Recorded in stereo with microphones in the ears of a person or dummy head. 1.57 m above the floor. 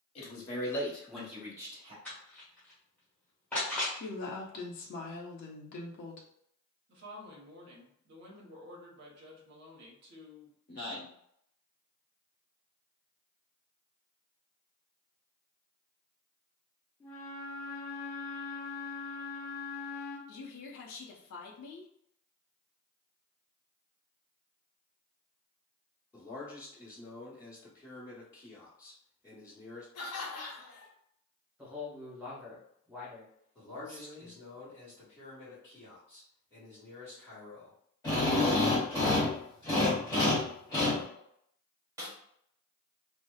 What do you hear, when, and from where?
0.1 s a man speaking: 35° left (ahead or behind), 1.1 m; by 1.9 s 25° right (ahead or behind), 1.1 m
2.0 s crushing: centre (ahead or behind), 1.0 m
4.0 s a woman speaking: 65° left (ahead or behind), 0.7 m
6.9 s a woman speaking: 60° right (ahead or behind), 0.7 m
10.7 s a man speaking: 45° left (ahead or behind), 1.2 m
17.0 s a flute: 5° left (ahead or behind), 0.8 m
20.3 s a woman speaking: 85° left, 0.5 m
26.1 s a man speaking: 15° left (ahead or behind), 0.9 m
29.9 s laughter: 85° left, 0.9 m
31.6 s a man speaking: 10° right (ahead or behind), 1.0 m
33.5 s a man speaking: 5° left (ahead or behind), 1.1 m
38.0 s a drill: 15° left (ahead or behind), 1.5 m
42.0 s a snare drum: 20° right (ahead or behind), 0.9 m